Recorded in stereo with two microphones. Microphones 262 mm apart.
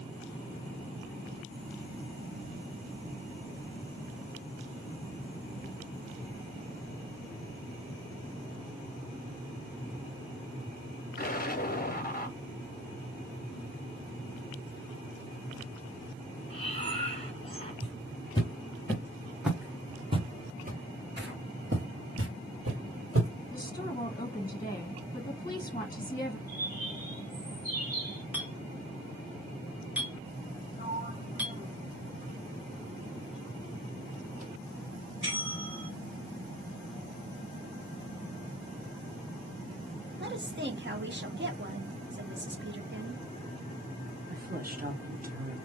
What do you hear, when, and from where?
11.2 s an explosion: 35° left (ahead or behind), 0.7 m
16.5 s breathing: 25° left (ahead or behind), 1.5 m
17.8 s footsteps: 25° left (ahead or behind), 1.5 m; by 23.3 s 55° right (ahead or behind), 2 m
23.5 s a woman speaking: 15° left (ahead or behind), 1.0 m
26.5 s a bird: 30° right (ahead or behind), 1.7 m
28.3 s a clink: 5° right (ahead or behind), 1.0 m
30.8 s a sliding door: 25° right (ahead or behind), 0.9 m
35.2 s a bell: 50° right (ahead or behind), 1.7 m
40.2 s a woman speaking: 45° right (ahead or behind), 0.8 m
44.3 s a woman speaking: 35° right (ahead or behind), 1.0 m